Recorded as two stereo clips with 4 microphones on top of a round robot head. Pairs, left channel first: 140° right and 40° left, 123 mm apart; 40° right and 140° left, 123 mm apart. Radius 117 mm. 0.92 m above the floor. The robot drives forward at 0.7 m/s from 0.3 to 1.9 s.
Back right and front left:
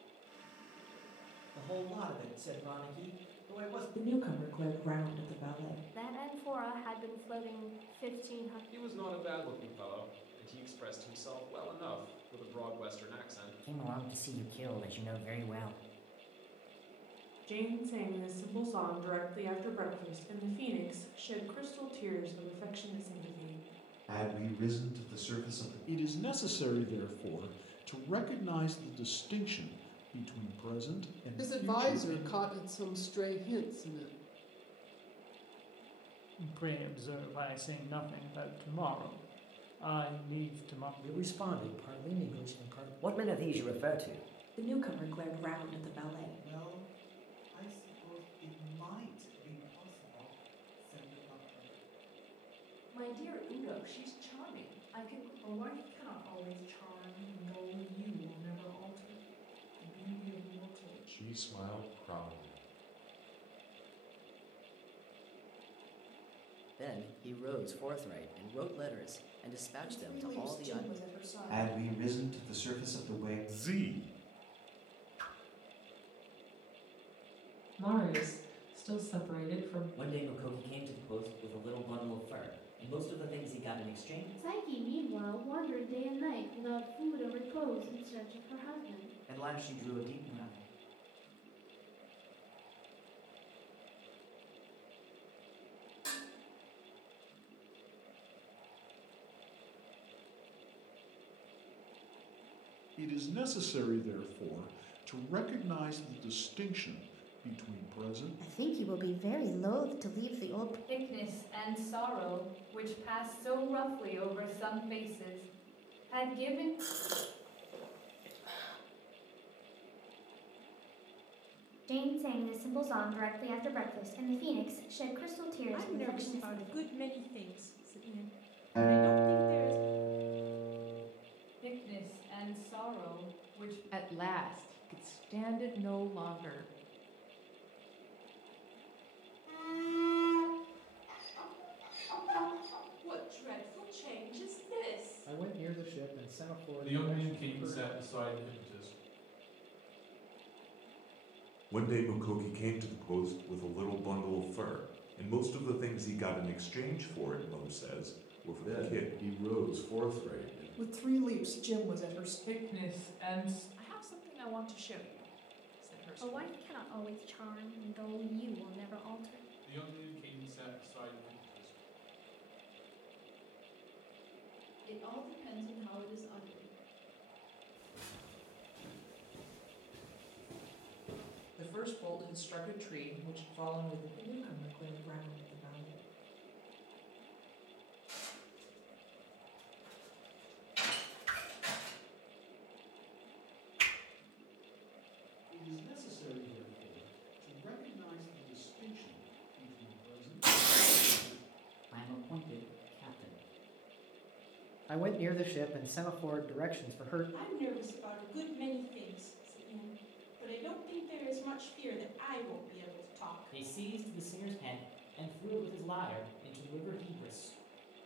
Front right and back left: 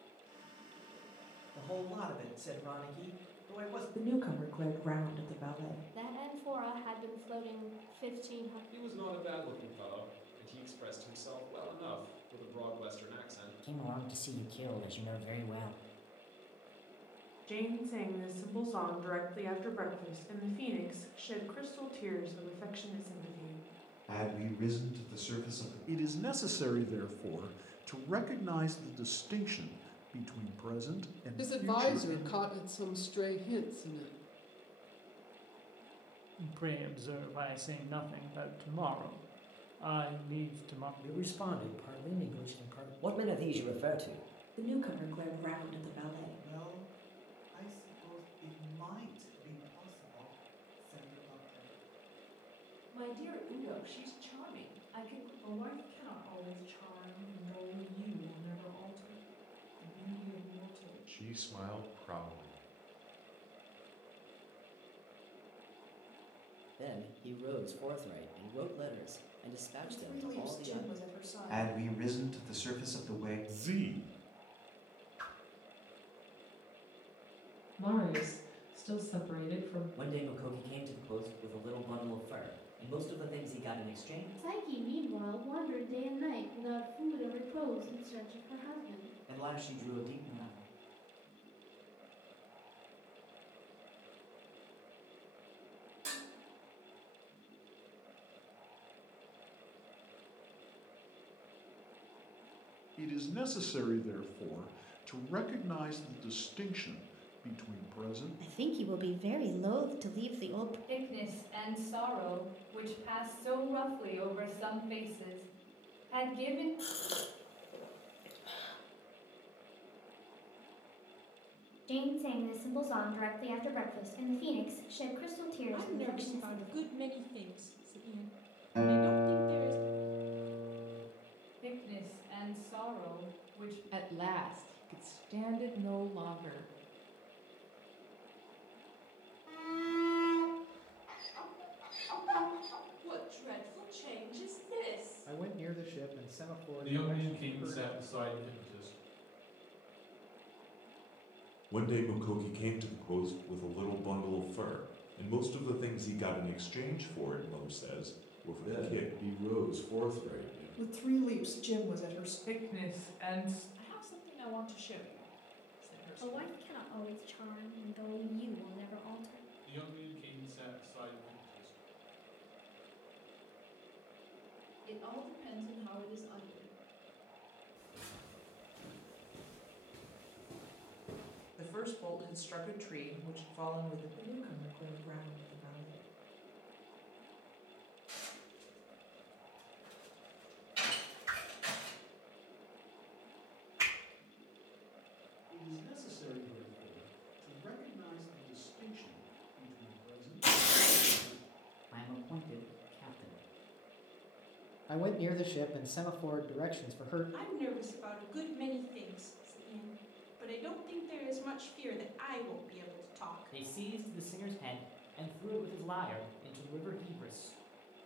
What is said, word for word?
The whole lot of it, said Ronicky, though I wasn't. The newcomer glared round at the valet. That amphora had been floating fifteen hundred. He was not a bad-looking fellow, and he expressed himself well enough with a broad Western accent. Came along to see you killed, as you know very well. Jane sang this simple song directly after breakfast, and the phoenix shed crystal tears of affectionate sympathy. Had we risen to the surface of the... It is necessary, therefore, to recognize the distinction between present and His advisor and... caught at some stray hints in it. Pray observe I say nothing about tomorrow. I leave tomorrow. He responded, partly in English and partly... What men are these you refer to? The newcomer glared round at the valet. Well, I suppose it might be possible, said the doctor. My dear Udo, she's charming. I can... A wife cannot always charm, and only you will never alter. The beauty of mortal. She smiled proudly. Then he rose forthright and wrote letters and dispatched them to all the others. Was at her side. Had we risen to the surface of the wave? Z. Marius, still separated from... One day Mokoki came to the post with a little bundle of fur, and most of the things he got in exchange. Psyche, meanwhile, wandered day and night without food or repose in search of her husband. At last she drew a deep breath. It is necessary, therefore, to recognize the distinction between present... I think you will be very loath to leave the old... Sickness and sorrow, which passed so roughly over some faces, had given... Jane sang this simple song directly after breakfast, and the phoenix shed crystal tears... I've noticed about a good many things, said Ian. And I don't think there is... Sickness and sorrow, which... At last, he could stand it no longer. What dreadful change is this? I went near the ship and semaphore... The young man came and sat beside the hypnotist. One day Mukoki came to the post with a little bundle of fur, and most of the things he got in exchange for it, Mo says, were for the kid. He rose forthright. With three leaps, Jim was at her sickness, and... I have something I want to show you, said her. A wife cannot always charm, and though you will never alter. The young man came and sat beside the hypnotist. It all depends on how it is uttered. The first bolt had struck a tree, which had fallen with the newcomer cleared ground at the valley. It is necessary, therefore, to recognize the distinction between present. I am appointed captain. I went near the ship and semaphored directions for her. I'm nervous about a good many things, said Ian, but I don't think there is much fear that I won't be able to talk. They seized the singer's head and threw it with his lyre into the river Hebrus.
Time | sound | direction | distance
1.6 | a man speaking | 35° left | 1.1 m
4.0 | a woman speaking | 120° right | 0.6 m
6.0 | a woman speaking | 150° left | 0.7 m
8.7 | a man speaking | 120° left | 1.0 m
13.6 | a man speaking | 70° right | 0.6 m
17.5 | a woman speaking | 40° left | 1.1 m
24.1 | a man speaking | straight ahead | 1.1 m
25.9 | a man speaking | 155° right | 0.6 m
31.4 | a woman speaking | 85° right | 0.5 m
36.4 | a woman speaking | straight behind | 0.5 m
41.0 | a man speaking | 10° left | 0.7 m
43.0 | a man speaking | 115° left | 0.6 m
44.6 | a woman speaking | 135° left | 1.0 m
46.4 | a man speaking | 160° right | 2.0 m
52.9 | a woman speaking | 160° left | 1.3 m
55.4 | a woman speaking | 75° right | 1.8 m
61.1 | a man speaking | 145° right | 0.8 m
66.8 | a man speaking | 130° left | 0.6 m
69.8 | a woman speaking | 90° right | 1.2 m
71.5 | a man speaking | 55° left | 1.3 m
73.5 | a man speaking | 135° left | 0.6 m
75.2 | a whoosh | 60° left | 0.6 m
77.8 | a woman speaking | 55° right | 2 m
80.0 | a man speaking | 165° right | 1.7 m
84.4 | a woman speaking | 170° right | 2.5 m
89.3 | a man speaking | 145° left | 1.2 m
96.0 | dishes clattering | 165° left | 1.6 m
103.0 | a man speaking | 40° left | 0.6 m
108.4 | a woman speaking | 160° left | 0.5 m
110.9 | a woman speaking | 160° left | 2 m
116.8 | a gasp | 20° right | 0.6 m
121.9 | a woman speaking | 20° right | 1.0 m
125.7 | a woman speaking | 155° left | 0.6 m
128.8 | a guitar | 150° left | 2 m
131.6 | a woman speaking | 175° left | 1.7 m
133.9 | a woman speaking | 140° left | 0.5 m
139.5 | a shout | 120° right | 1.5 m
143.0 | a woman speaking | 175° left | 2 m
145.3 | a man speaking | 55° left | 0.6 m
146.8 | a man speaking | straight behind | 2.5 m
151.7 | a man speaking | 75° right | 0.9 m
158.7 | a man speaking | 115° left | 0.9 m
160.8 | a woman speaking | 25° right | 0.9 m
162.5 | a woman speaking | 110° right | 1.2 m
163.8 | a woman speaking | 50° right | 0.8 m
166.2 | a woman speaking | 40° right | 0.6 m
169.7 | a man speaking | 165° left | 2 m
174.9 | a woman speaking | 155° right | 2.5 m
177.8 | footsteps | 170° right | 2.5 m
181.6 | a woman speaking | 105° right | 1.2 m
184.2 | a woman speaking | 175° left | 2.0 m
188.1 | dishes clattering | 175° right | 2.5 m
191.3 | a whoosh | 75° left | 0.7 m
195.5 | a man speaking | 155° right | 2 m
200.4 | tearing paper | 10° right | 0.8 m
201.9 | a man speaking | 95° right | 1.1 m
204.9 | a man speaking | 70° right | 0.7 m
207.3 | a woman speaking | 135° right | 1.7 m
213.5 | a man speaking | 120° right | 0.7 m